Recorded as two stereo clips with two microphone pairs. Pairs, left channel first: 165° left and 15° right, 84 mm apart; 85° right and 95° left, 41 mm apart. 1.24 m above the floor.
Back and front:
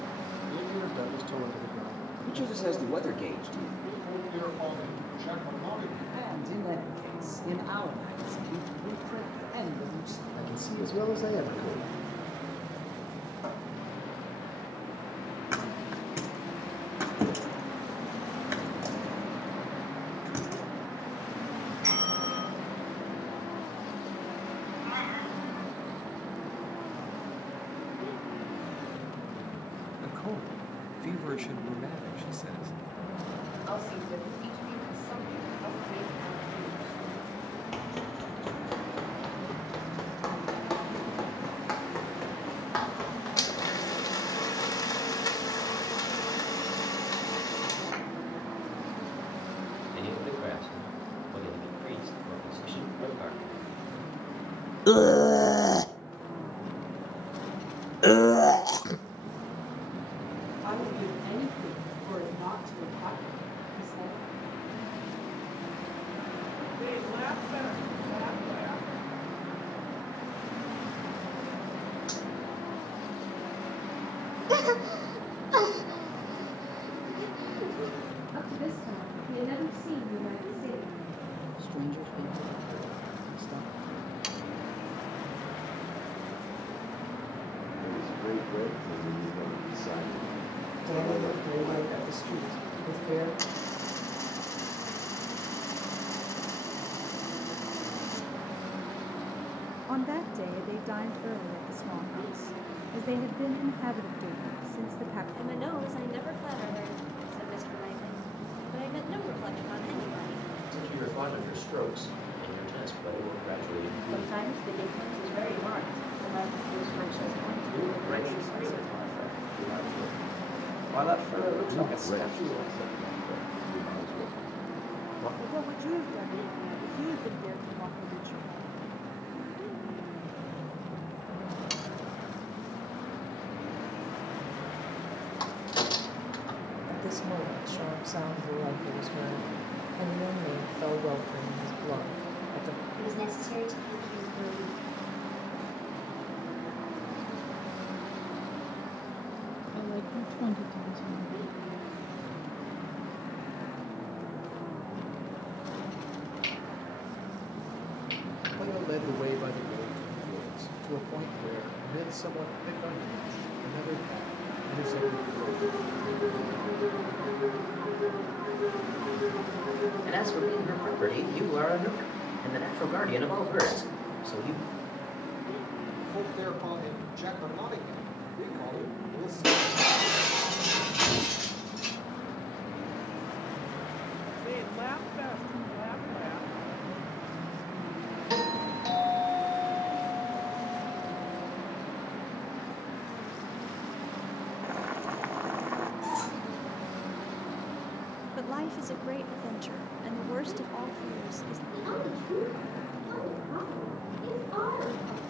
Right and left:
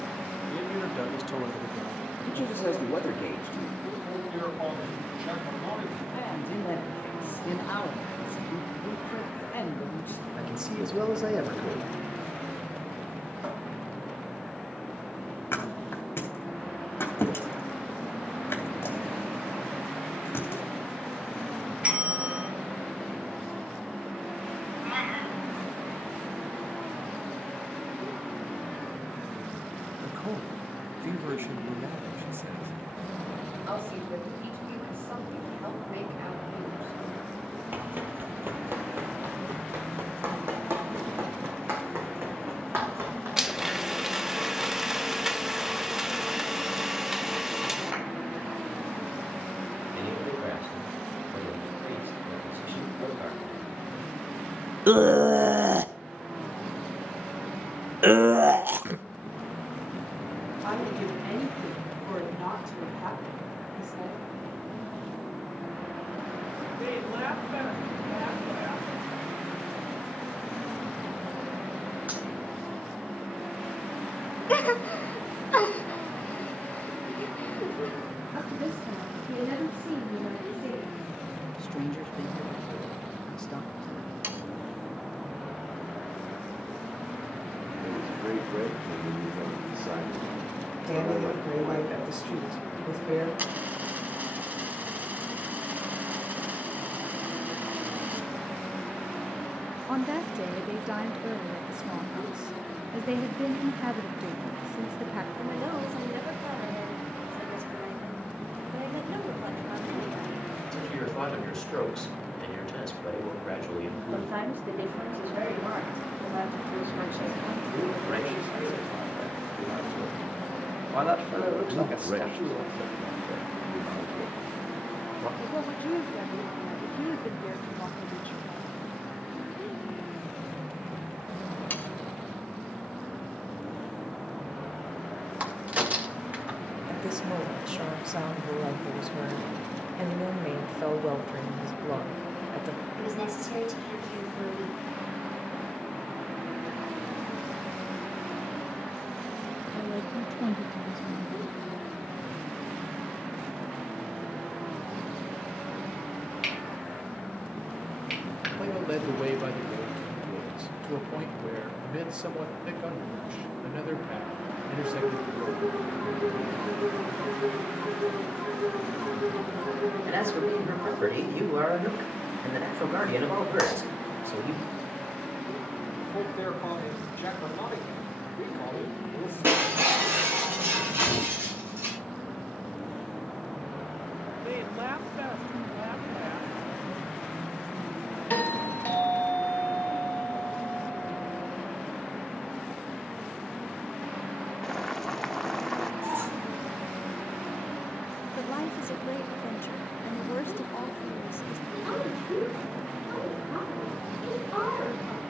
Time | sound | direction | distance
0.5 | a man speaking | 30° right | 1.8 m
2.2 | a man speaking | 110° right | 1.8 m
3.9 | a man speaking | 20° left | 9.5 m
6.1 | a man speaking | 60° right | 1.2 m
10.4 | a man speaking | 160° left | 1.6 m
13.4 | a cupboard door | 35° left | 3.5 m
15.5 | a thud | 70° right | 3 m
21.8 | a bell | 30° left | 3.5 m
24.8 | a cat meowing | 35° left | 3 m
30.0 | a man speaking | 70° left | 1.1 m
33.7 | a woman speaking | 65° left | 6 m
37.7 | running footsteps | 80° left | 2 m
43.4 | a blender | 165° left | 0.8 m
47.9 | a clap | 35° left | 6.5 m
49.9 | a man speaking | 60° left | 5 m
54.9 | a scream | 125° left | 0.6 m
60.6 | a woman speaking | 25° left | 8.5 m
66.8 | a woman speaking | 45° left | 5 m
72.1 | a dropped coin | 140° left | 3 m
74.5 | a gasp | 45° right | 0.8 m
78.3 | a woman speaking | 45° left | 3 m
81.5 | a man speaking | 15° right | 1.5 m
84.2 | sawing | 70° left | 1.3 m
87.8 | a man speaking | 130° left | 1.7 m
90.9 | a woman speaking | 25° left | 7 m
93.4 | a dropped coin | 120° left | 1.7 m
99.9 | a woman speaking | 35° left | 0.6 m
105.3 | a woman speaking | 75° left | 2 m
110.7 | a man speaking | 10° right | 5 m
114.1 | a woman speaking | 60° left | 3.5 m
117.7 | a man speaking | 40° left | 2.5 m
121.7 | a man speaking | 140° left | 0.7 m
125.4 | a woman speaking | 60° right | 0.6 m
131.7 | sawing | 105° right | 1.5 m
135.4 | a crack | 145° left | 2.0 m
136.9 | a woman speaking | 25° left | 1.5 m
142.9 | a woman speaking | 20° left | 7 m
149.7 | a woman speaking | 175° right | 0.6 m
156.4 | cutlery clinking | 10° left | 6.5 m
158.6 | a man speaking | 30° left | 1.6 m
164.8 | an alarm | 45° left | 2 m
170.1 | a man speaking | 90° left | 4 m
173.6 | writing | 15° left | 6 m
176.0 | a man speaking | 55° right | 3 m
179.4 | breaking glass | 70° left | 8 m
181.0 | a gunshot | 110° right | 1.0 m
184.4 | a woman speaking | 110° left | 0.8 m
188.3 | a doorbell | 50° right | 2.5 m
194.6 | boiling | 15° right | 0.8 m
196.0 | a squeak | 70° left | 6.5 m
198.4 | a woman speaking | 105° right | 0.7 m
201.7 | a woman speaking | 15° left | 3.5 m